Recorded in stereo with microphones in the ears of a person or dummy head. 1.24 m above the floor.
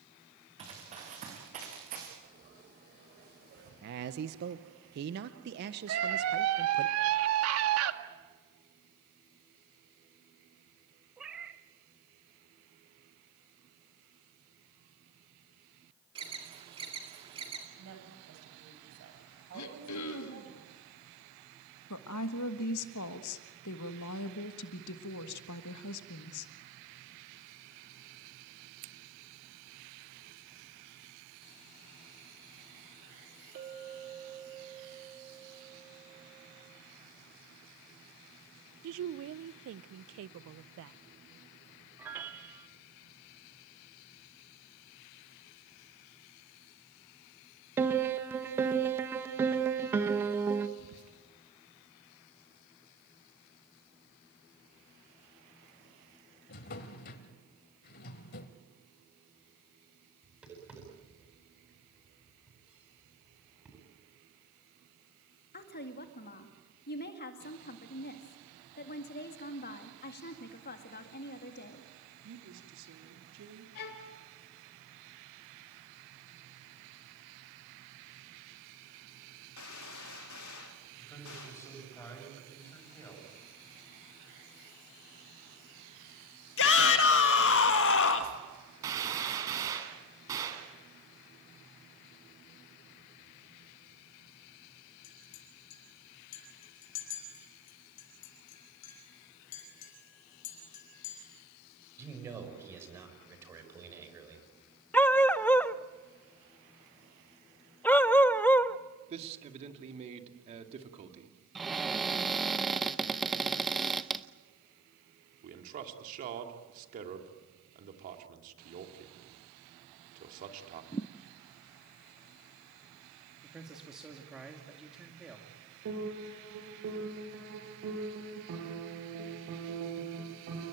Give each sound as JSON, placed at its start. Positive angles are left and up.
{"t": 0.6, "sound": "running footsteps", "side_deg": -35, "distance_m": 8.0}
{"t": 2.2, "sound": "frying", "side_deg": -50, "distance_m": 7.5}
{"t": 3.8, "sound": "a man speaking", "side_deg": -55, "distance_m": 1.1}
{"t": 5.9, "sound": "a scream", "side_deg": -85, "distance_m": 2.0}
{"t": 11.2, "sound": "a cat meowing", "side_deg": -5, "distance_m": 1.5}
{"t": 16.1, "sound": "an alarm", "side_deg": -30, "distance_m": 2.0}
{"t": 17.8, "sound": "a woman speaking", "side_deg": -85, "distance_m": 9.0}
{"t": 19.5, "sound": "throat clearing", "side_deg": 80, "distance_m": 1.4}
{"t": 21.9, "sound": "a woman speaking", "side_deg": 85, "distance_m": 1.5}
{"t": 28.8, "sound": "scissors", "side_deg": -40, "distance_m": 0.9}
{"t": 33.5, "sound": "a clink", "side_deg": -50, "distance_m": 2.0}
{"t": 38.8, "sound": "a woman speaking", "side_deg": -70, "distance_m": 0.7}
{"t": 42.0, "sound": "a piano", "side_deg": -15, "distance_m": 1.3}
{"t": 47.8, "sound": "a piano", "side_deg": -15, "distance_m": 1.6}
{"t": 50.8, "sound": "whispering", "side_deg": -85, "distance_m": 1.9}
{"t": 56.5, "sound": "a drawer", "side_deg": 50, "distance_m": 1.5}
{"t": 60.2, "sound": "tapping", "side_deg": -10, "distance_m": 9.5}
{"t": 65.5, "sound": "a woman speaking", "side_deg": 45, "distance_m": 2.0}
{"t": 72.2, "sound": "a woman speaking", "side_deg": -70, "distance_m": 3.0}
{"t": 73.8, "sound": "a violin", "side_deg": 50, "distance_m": 1.7}
{"t": 79.6, "sound": "a gunshot", "side_deg": 80, "distance_m": 2.5}
{"t": 81.0, "sound": "a man speaking", "side_deg": 10, "distance_m": 9.0}
{"t": 86.6, "sound": "a shout", "side_deg": 60, "distance_m": 1.9}
{"t": 88.8, "sound": "a gunshot", "side_deg": -20, "distance_m": 3.0}
{"t": 95.0, "sound": "a clink", "side_deg": 85, "distance_m": 4.5}
{"t": 102.0, "sound": "a man speaking", "side_deg": -20, "distance_m": 5.5}
{"t": 104.9, "sound": "a dog barking", "side_deg": 10, "distance_m": 0.7}
{"t": 109.1, "sound": "a man speaking", "side_deg": -40, "distance_m": 2.5}
{"t": 111.5, "sound": "a cupboard door", "side_deg": -5, "distance_m": 0.8}
{"t": 115.4, "sound": "a man speaking", "side_deg": -50, "distance_m": 3.0}
{"t": 120.9, "sound": "a thud", "side_deg": 10, "distance_m": 0.7}
{"t": 123.4, "sound": "a man speaking", "side_deg": -5, "distance_m": 2.5}
{"t": 125.8, "sound": "a piano", "side_deg": -65, "distance_m": 6.0}